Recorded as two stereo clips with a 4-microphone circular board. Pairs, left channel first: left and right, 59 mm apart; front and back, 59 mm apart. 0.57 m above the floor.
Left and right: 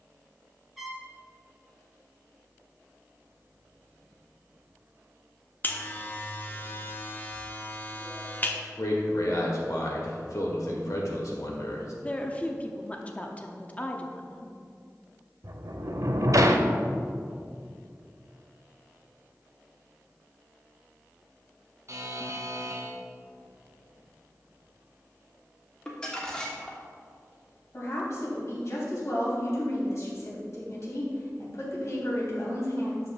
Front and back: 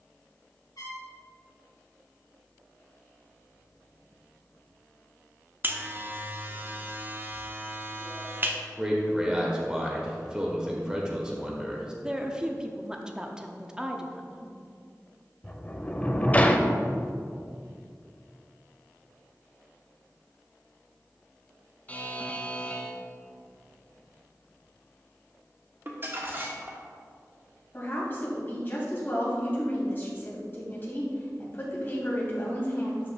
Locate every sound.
0.8 s a trumpet: straight ahead, 2.5 m
5.6 s a buzzer: 140° left, 0.6 m
8.8 s a man speaking: 105° left, 1.6 m
12.0 s a woman speaking: 125° left, 0.7 m
15.4 s a sliding door: 65° right, 0.5 m
21.9 s a buzzer: 60° right, 0.9 m
25.9 s crumpling: 160° left, 1.2 m
27.7 s a woman speaking: 55° left, 3 m